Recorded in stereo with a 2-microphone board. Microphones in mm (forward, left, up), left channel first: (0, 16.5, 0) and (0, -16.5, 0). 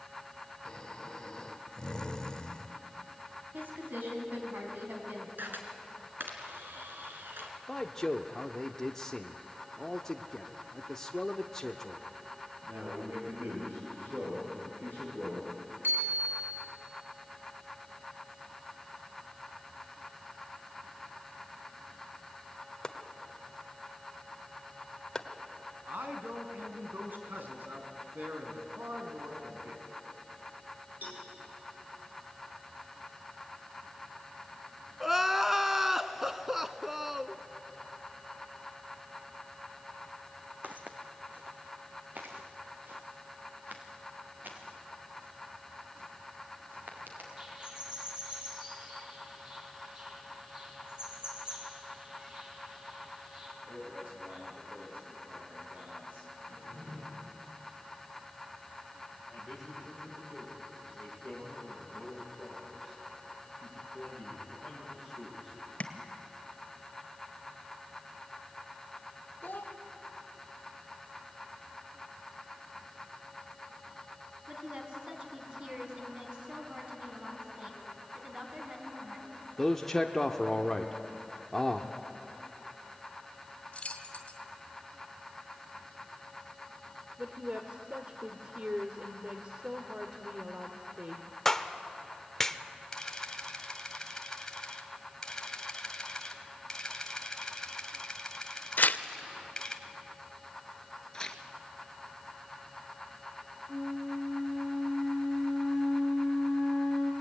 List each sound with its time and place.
0.7 s snoring: 25° left (ahead or behind), 0.9 m
3.5 s a woman speaking: 70° right (ahead or behind), 4 m
5.4 s a camera shutter: 80° right, 2.5 m
7.7 s a man speaking: 15° left (ahead or behind), 0.8 m
12.6 s a man speaking: 85° right, 8 m
15.8 s a bicycle bell: 85° right, 6.5 m
22.8 s chopping: 20° left (ahead or behind), 1.1 m
25.9 s a man speaking: 65° right (ahead or behind), 3.5 m
31.0 s a cowbell: 60° right (ahead or behind), 5 m
35.0 s crying: 5° right (ahead or behind), 0.8 m
40.6 s footsteps: 45° right (ahead or behind), 1.6 m; by 47.3 s 60° right (ahead or behind), 5 m
47.4 s a bird: 25° right (ahead or behind), 4.5 m
53.7 s a man speaking: 50° right (ahead or behind), 8 m
56.5 s a drawer: 60° right (ahead or behind), 10 m
59.3 s a man speaking: 15° right (ahead or behind), 7.5 m
65.8 s tapping: 50° left (ahead or behind), 1.4 m
69.4 s a child speaking: 65° left (ahead or behind), 1.4 m
74.5 s a woman speaking: 30° right (ahead or behind), 4 m
79.6 s a man speaking: 10° left (ahead or behind), 1.0 m
83.7 s keys jangling: 45° left (ahead or behind), 2 m
87.2 s a woman speaking: 40° right (ahead or behind), 1.2 m
91.5 s a clap: 10° left (ahead or behind), 0.9 m
92.9 s a camera shutter: 20° left (ahead or behind), 1.9 m
98.8 s tearing paper: 65° left (ahead or behind), 0.7 m
101.1 s tearing paper: 25° left (ahead or behind), 1.6 m
103.7 s a flute: 20° right (ahead or behind), 6 m